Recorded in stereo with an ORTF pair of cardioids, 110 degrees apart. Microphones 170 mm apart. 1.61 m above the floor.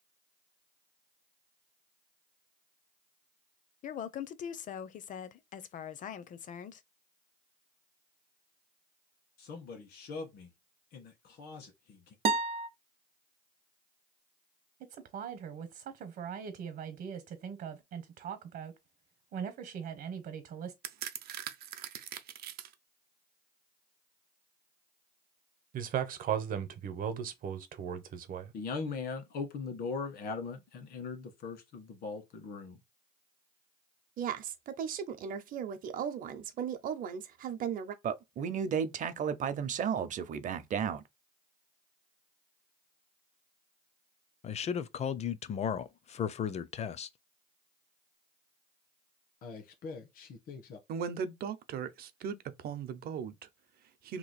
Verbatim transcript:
You're welcome to do so, he said, as far as I am concerned. Somebody shoved me in that closet, he It supplied her with such a variety of ideas to think of and to talk about whenever she had anybody to listen. These facts caused them to be well disposed towards his wife. The young man opened the door of adamant and entered the first of the vaulted room. Yes, but they shouldn't interfere with the old ones when the old ones have been the... But we knew they'd tackle it by themselves if we backed out. I should have called you tomorrow for further test. I expect she thinks I... When the doctor stood upon the boat,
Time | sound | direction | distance
3.8 | a woman speaking | 50° left | 0.6 m
9.4 | a man speaking | 70° left | 1.2 m
12.2 | a guitar | 40° right | 0.6 m
14.8 | a woman speaking | 65° right | 1.0 m
20.8 | a crack | 65° right | 0.6 m
25.7 | a man speaking | 60° right | 0.9 m
28.5 | a man speaking | 70° left | 1.2 m
34.2 | a woman speaking | 55° right | 0.7 m
38.0 | a man speaking | 50° right | 0.7 m
44.4 | a man speaking | 40° left | 0.5 m
49.4 | a man speaking | 60° left | 0.9 m
50.9 | a man speaking | 65° right | 0.7 m